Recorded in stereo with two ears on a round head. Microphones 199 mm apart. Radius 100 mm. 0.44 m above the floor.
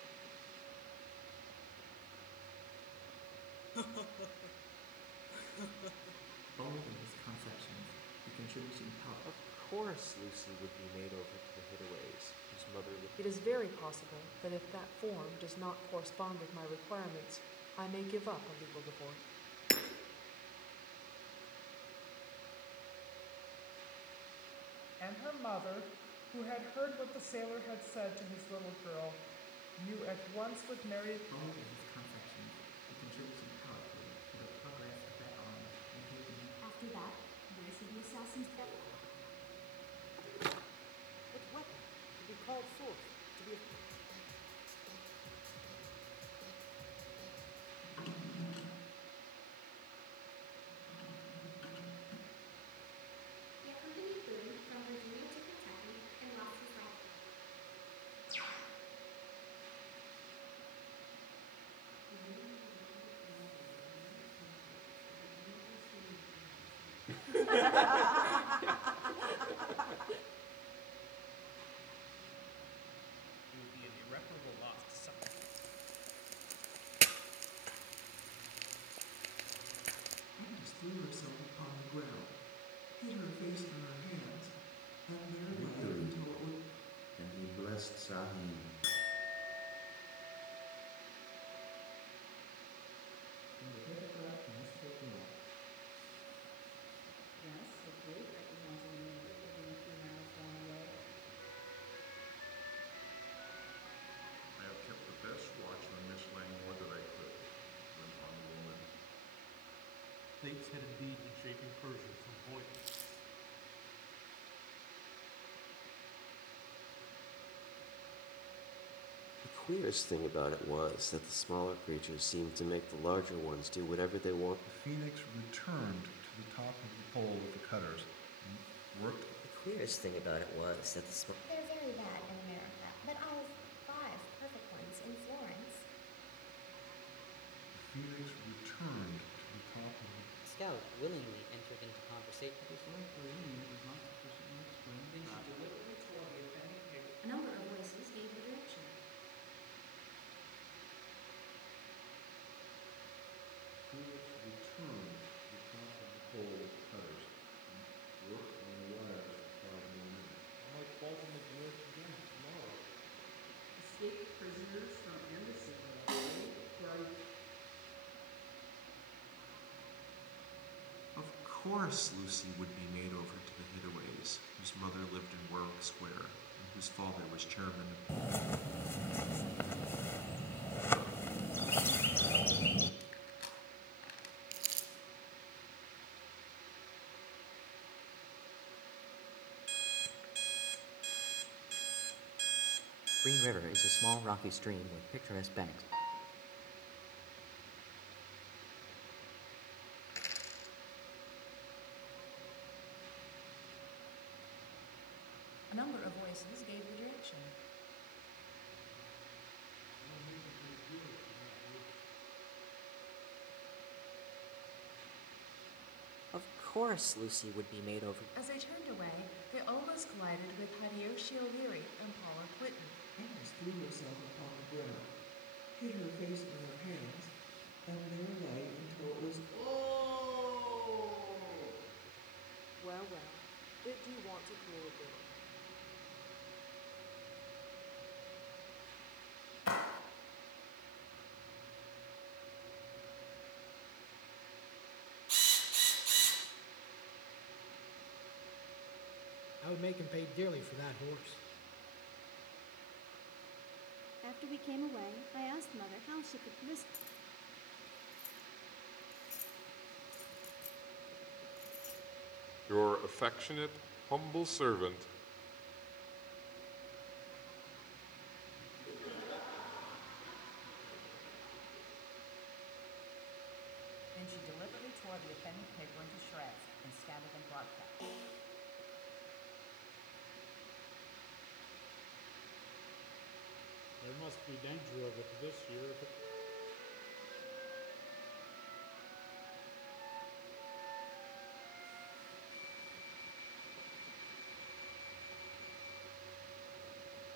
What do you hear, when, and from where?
3.8 s laughter: 45° left (ahead or behind), 1.2 m
6.6 s a man speaking: 30° right (ahead or behind), 5 m
9.2 s a man speaking: 5° right (ahead or behind), 0.9 m
13.2 s a woman speaking: 5° left (ahead or behind), 1.7 m
19.7 s hammering: 5° left (ahead or behind), 4 m
25.0 s a woman speaking: 10° left (ahead or behind), 1.9 m
31.3 s a man speaking: 65° left (ahead or behind), 5 m
36.6 s a woman speaking: 10° left (ahead or behind), 4 m
38.6 s a drawer: 50° right (ahead or behind), 0.9 m
41.3 s a man speaking: 25° left (ahead or behind), 1.4 m
43.7 s a snare drum: 25° right (ahead or behind), 3.5 m
47.8 s a drawer: 70° left (ahead or behind), 3.5 m
53.6 s a woman speaking: 70° right (ahead or behind), 8.5 m
58.3 s a bird: 10° left (ahead or behind), 8.5 m
62.1 s a woman speaking: 65° right (ahead or behind), 9 m
67.1 s laughter: 10° right (ahead or behind), 0.8 m
73.5 s a man speaking: 45° left (ahead or behind), 1.9 m
75.2 s frying: 35° right (ahead or behind), 1.2 m
80.4 s a woman speaking: 65° left (ahead or behind), 5 m
85.5 s a man speaking: 20° left (ahead or behind), 6.5 m
88.8 s a clink: 80° left, 4 m
93.6 s a man speaking: 25° right (ahead or behind), 6 m
97.4 s a woman speaking: 5° right (ahead or behind), 7.5 m
101.4 s a flute: 75° left (ahead or behind), 3.5 m
104.6 s a man speaking: 60° right (ahead or behind), 5.5 m
110.4 s a man speaking: 10° right (ahead or behind), 2.5 m
112.7 s crumpling: 85° right, 6.5 m
119.4 s a man speaking: 20° left (ahead or behind), 1.1 m
124.7 s a man speaking: 60° right (ahead or behind), 2 m
129.4 s a man speaking: 45° left (ahead or behind), 1.5 m
131.4 s a woman speaking: 40° left (ahead or behind), 2.5 m
137.7 s a man speaking: 60° left (ahead or behind), 2.5 m
140.5 s a man speaking: 30° left (ahead or behind), 1.3 m
142.6 s a man speaking: 5° right (ahead or behind), 4 m
145.1 s a woman speaking: 50° right (ahead or behind), 9.5 m
147.2 s a woman speaking: 50° right (ahead or behind), 6 m
153.7 s a man speaking: 25° right (ahead or behind), 6 m
160.6 s a man speaking: 35° right (ahead or behind), 9.5 m
163.8 s a woman speaking: 70° right (ahead or behind), 6 m
166.1 s a snare drum: 55° right (ahead or behind), 3 m
171.2 s a man speaking: 70° right (ahead or behind), 3.5 m
178.1 s a bird: 10° left (ahead or behind), 0.9 m
183.0 s crushing: 45° left (ahead or behind), 3.5 m
184.5 s crumpling: 60° right (ahead or behind), 3 m
189.7 s an alarm clock: 50° right (ahead or behind), 0.9 m
193.2 s a man speaking: 15° right (ahead or behind), 0.9 m
195.9 s a piano: 15° right (ahead or behind), 0.6 m
200.1 s a dropped coin: 15° left (ahead or behind), 1.4 m
205.7 s a woman speaking: 55° left (ahead or behind), 1.9 m
210.0 s a man speaking: 70° left (ahead or behind), 5 m
216.3 s a man speaking: 20° right (ahead or behind), 0.7 m
218.3 s a woman speaking: 60° left (ahead or behind), 2 m
223.2 s a woman speaking: 30° left (ahead or behind), 6.5 m
229.5 s a shout: 55° right (ahead or behind), 6 m
232.8 s a woman speaking: 10° left (ahead or behind), 1.4 m
239.7 s a clap: 60° left (ahead or behind), 2.0 m
245.3 s a drill: 75° right (ahead or behind), 9 m
249.6 s a man speaking: 55° left (ahead or behind), 1.2 m
254.2 s a woman speaking: 30° right (ahead or behind), 1.0 m
256.9 s keys jangling: 35° left (ahead or behind), 3 m
262.7 s a man speaking: centre (ahead or behind), 0.8 m
268.6 s laughter: 25° left (ahead or behind), 7.5 m
274.1 s a woman speaking: 10° left (ahead or behind), 2.5 m
278.0 s a snare drum: 30° left (ahead or behind), 5 m
284.0 s a man speaking: 30° left (ahead or behind), 1.0 m
286.2 s a flute: 40° right (ahead or behind), 7.5 m
292.5 s a flute: 65° left (ahead or behind), 1.9 m